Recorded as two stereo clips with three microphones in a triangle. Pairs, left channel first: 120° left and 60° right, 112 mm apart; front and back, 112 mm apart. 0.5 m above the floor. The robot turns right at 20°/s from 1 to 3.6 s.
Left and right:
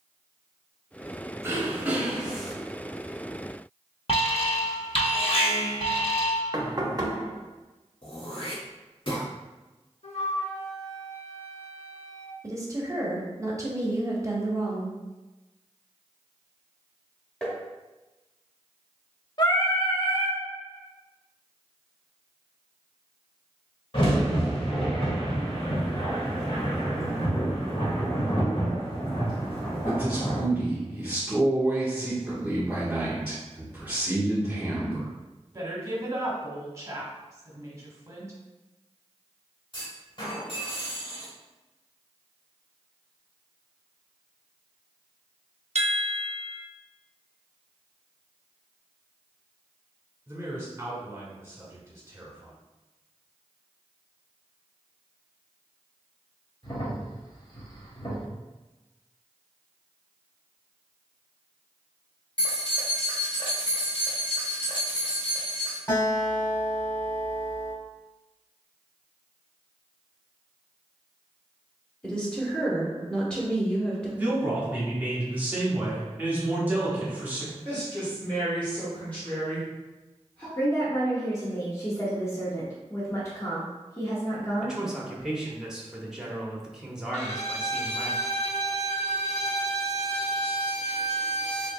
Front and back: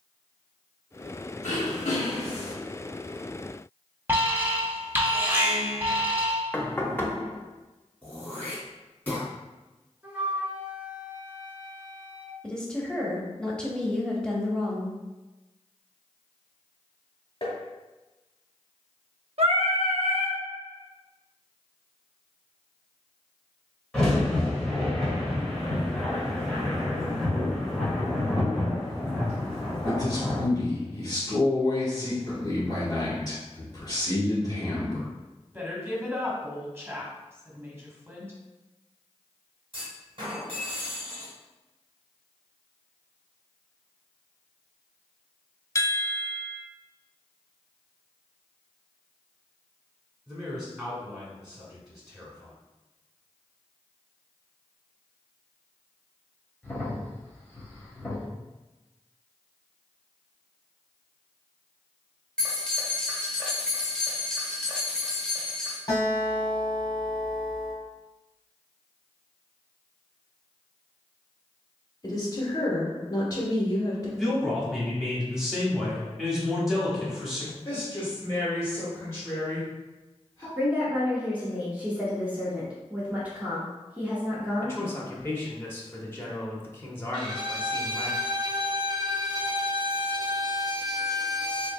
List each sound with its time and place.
1.4 s throat clearing: 10° left, 0.7 m; by 2.5 s 30° left, 0.7 m
4.1 s an alarm: 115° left, 0.7 m
6.5 s knocking: 55° right, 0.6 m
8.0 s throat clearing: 75° left, 1.8 m
10.0 s a flute: 105° left, 1.0 m
12.4 s a woman speaking: 75° right, 0.8 m
17.4 s tapping: 35° left, 0.9 m
19.4 s singing: 165° left, 0.6 m
23.9 s a crack: 85° left, 1.8 m
29.8 s a man speaking: 5° left, 1.6 m
35.5 s a woman speaking: 115° right, 1.1 m
39.7 s a clunk: 155° left, 2.0 m
45.8 s a chime: 65° right, 0.5 m
50.3 s a man speaking: 95° right, 1.3 m
56.6 s a crack: 70° left, 1.0 m
62.4 s keys jangling: 85° left, 1.2 m
65.9 s a guitar: 55° left, 1.6 m
72.0 s a woman speaking: 40° left, 1.1 m
74.2 s a man speaking: 95° right, 1.3 m
77.7 s a woman speaking: 50° left, 1.2 m
80.6 s a woman speaking: 125° left, 0.9 m
84.6 s a man speaking: 15° left, 0.8 m
87.1 s a violin: 130° left, 0.7 m